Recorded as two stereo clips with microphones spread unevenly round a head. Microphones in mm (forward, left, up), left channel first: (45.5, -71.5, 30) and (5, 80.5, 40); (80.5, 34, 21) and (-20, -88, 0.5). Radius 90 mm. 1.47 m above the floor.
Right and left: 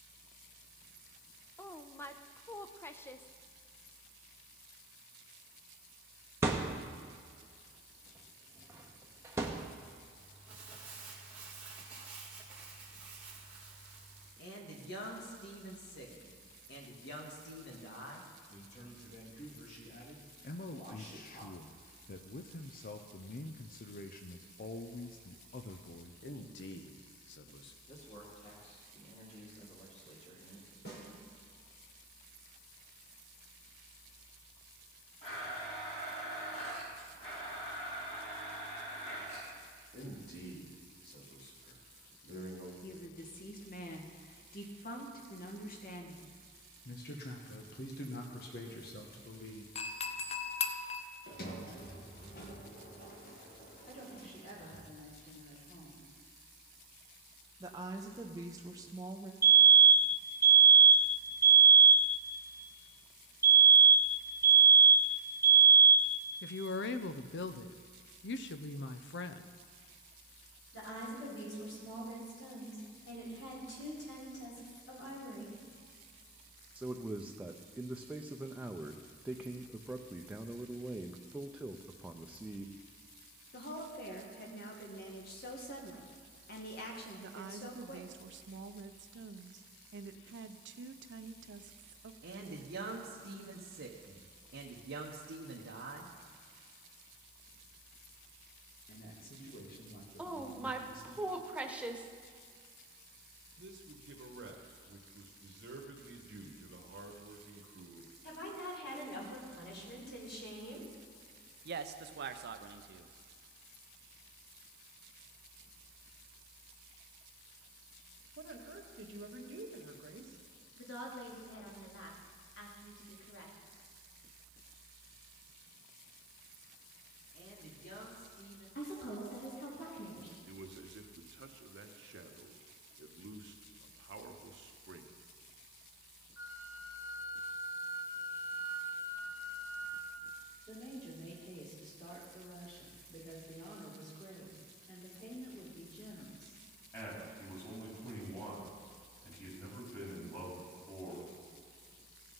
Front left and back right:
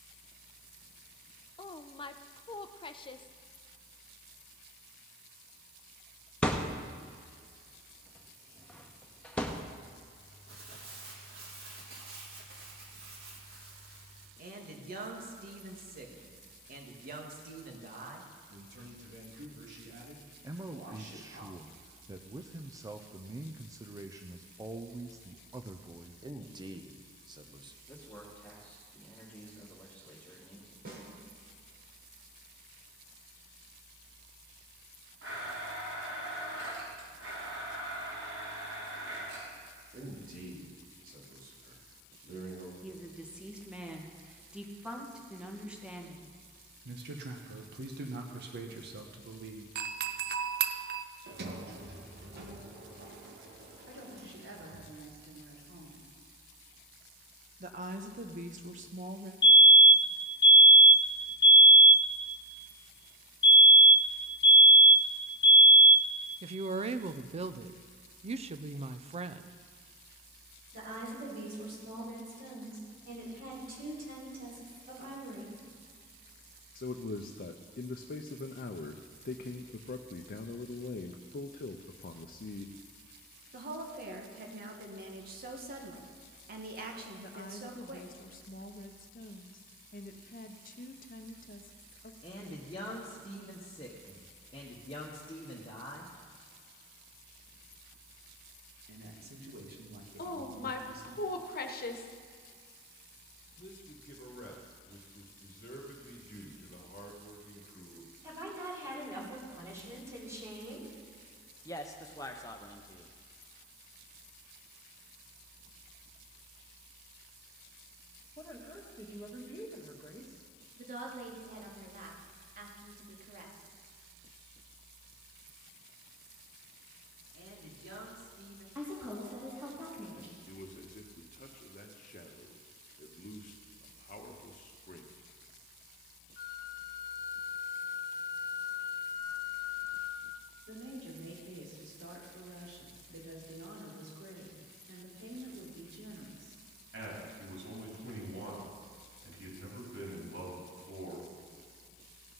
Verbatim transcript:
Oh, my poor precious. And did young Stephen sicken? And did young Stephen die? Returning to Vancouver, she added. Emerald is sure that with himself the main consideration is always the other boy. Indeed, said Lucy. This work taxed the energies of the legislature. Indeed, said Lucifer. Leering over. He is a deceased man, defunct in understanding. Mister Trampler, please do not persuade yourself to believe. I don't think she ever has a nice dinner at home. The eyes of the beast were small with... If you are able to build it, you shall be my friend. The eyes of the beast were small red stones, and it had two tiny tusks of ivory. So it was that, in the space of an hour, they came abruptly down a little lane, full tilt upon the sea. The whole affair had now been managed so suddenly, and the action had been so quick. The eyes were small red stones, and it had two tiny tusks of ivory. And did young Stephen sicken? And did young Stephen die? In that situation, like oh, my poor precious. This would give a rest, which was deservedly due to the hard-working crew. Have I not had enough of punishment and shame? Yes, the squire saw it wrong too. What on earth did you ever do to her, Grace? The dog laid his head on her lap, asking to be caressed. And did young Stephen... I suppose that is how that made. It was as if the touch of that shadow had loosed a powerful spring. The major made haste to start the ration because the honor was great and the payment would be generous. And he was only twenty-one, and he had never been in love before.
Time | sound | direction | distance
1.6 | a woman speaking | straight ahead | 0.6 m
6.4 | a thud | 90° left | 0.8 m
10.2 | crumpling | 175° right | 1.8 m
14.4 | a man speaking | 100° right | 1.9 m
18.5 | a man speaking | 125° right | 2.5 m
20.4 | a man speaking | 70° right | 0.6 m
26.2 | a man speaking | 65° right | 0.9 m
27.9 | a man speaking | 25° right | 2.5 m
30.9 | a snare drum | 100° right | 4 m
35.2 | a blender | 135° right | 5 m
39.9 | a man speaking | 100° right | 3.5 m
42.8 | a woman speaking | 45° right | 1.8 m
46.9 | a man speaking | 110° right | 1.0 m
49.8 | a doorbell | 125° right | 0.6 m
51.3 | a sliding door | 110° right | 1.3 m
53.9 | a woman speaking | 130° right | 4 m
57.6 | a woman speaking | 175° left | 0.9 m
59.4 | a fire alarm | 10° right | 2.0 m
66.4 | a woman speaking | 80° right | 0.6 m
70.7 | a woman speaking | 100° right | 5 m
76.8 | a man speaking | 20° left | 0.6 m
83.5 | a woman speaking | 105° right | 1.7 m
87.2 | a woman speaking | 100° left | 0.7 m
92.2 | a man speaking | 115° left | 1.1 m
98.9 | a man speaking | 110° right | 2 m
100.2 | a woman speaking | 25° left | 1.2 m
103.6 | a man speaking | 100° left | 1.4 m
108.2 | a woman speaking | 55° right | 3.5 m
111.7 | a man speaking | 125° left | 0.8 m
118.4 | a woman speaking | 125° left | 1.5 m
120.8 | a woman speaking | 90° right | 2 m
127.3 | a man speaking | 120° right | 3 m
128.8 | a woman speaking | 50° right | 2.5 m
130.5 | a man speaking | 100° left | 1.0 m
136.4 | a flute | 30° left | 0.5 m
140.7 | a woman speaking | 145° right | 4 m
146.9 | a man speaking | 150° right | 4.5 m